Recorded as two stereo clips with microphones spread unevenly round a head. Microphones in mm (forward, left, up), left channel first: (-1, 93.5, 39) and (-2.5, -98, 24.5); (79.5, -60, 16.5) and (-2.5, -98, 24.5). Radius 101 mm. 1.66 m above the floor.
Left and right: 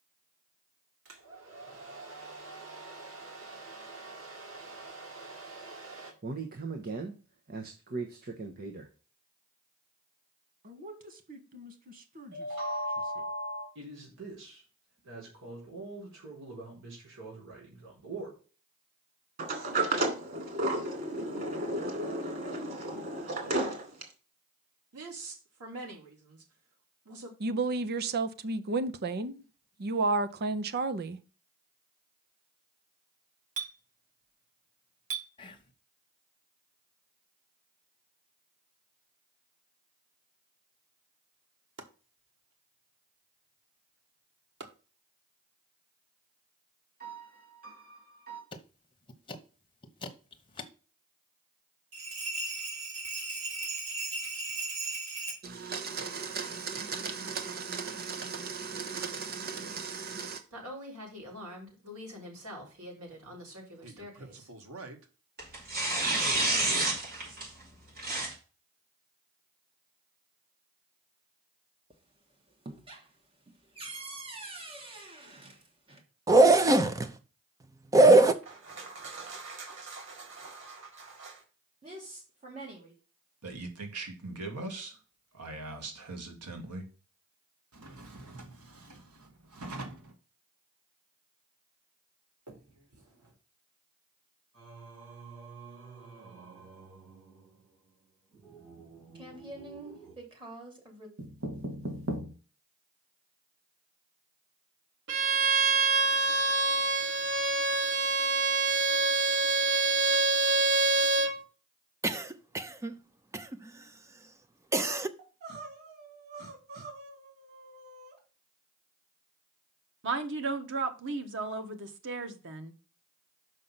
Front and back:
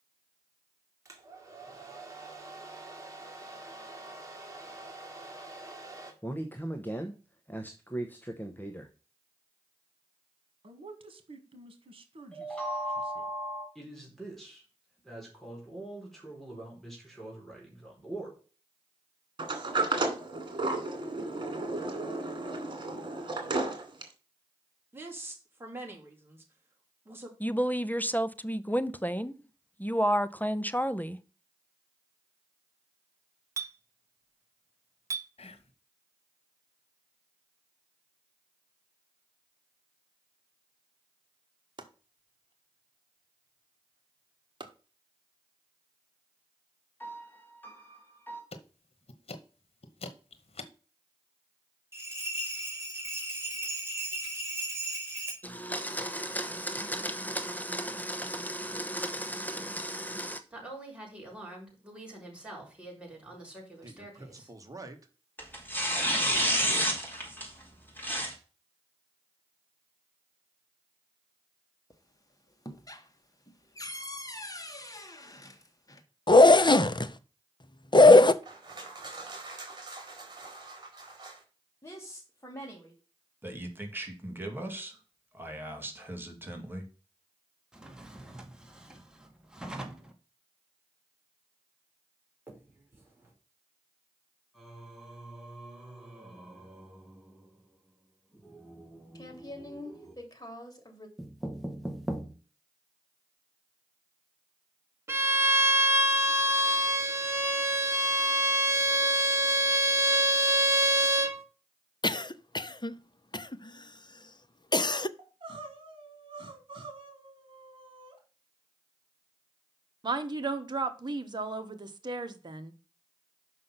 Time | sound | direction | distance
1.1 | a hair dryer | 110° right | 2 m
6.2 | a man speaking | 45° right | 1.1 m
10.6 | a man speaking | 140° right | 1.8 m
12.3 | a chime | 55° right | 4 m
13.8 | a man speaking | 65° right | 4.5 m
19.4 | a sliding door | 135° right | 2.5 m
24.9 | a woman speaking | 90° right | 3 m
27.4 | a woman speaking | 50° right | 0.7 m
33.6 | a clink | 130° right | 0.7 m
35.4 | whispering | 25° left | 1.1 m
41.8 | chopping | 120° right | 1.5 m
47.0 | a piano | 45° right | 3 m
48.5 | ticking | 25° left | 1.1 m
51.9 | a bell | 95° right | 4.5 m
55.4 | a blender | 50° right | 1.1 m
60.5 | a woman speaking | 80° right | 6.5 m
63.8 | a man speaking | 105° right | 1.9 m
65.4 | tearing paper | 45° right | 4 m
71.9 | a squeak | 25° right | 1.4 m
76.3 | a zipper | 15° right | 0.7 m
78.4 | crushing | 120° right | 3.5 m
81.8 | a woman speaking | 35° right | 2 m
83.4 | a man speaking | 90° right | 2 m
87.7 | a drawer | 75° right | 1.9 m
92.5 | a finger snap | 90° right | 4.5 m
94.5 | singing | 70° right | 6 m
99.2 | a woman speaking | 25° right | 3 m
101.2 | knocking | 70° right | 1.5 m
105.1 | a violin | 105° right | 0.9 m
112.0 | a cough | 15° right | 0.8 m
115.2 | crying | 130° right | 2.5 m
120.0 | a woman speaking | 120° right | 1.3 m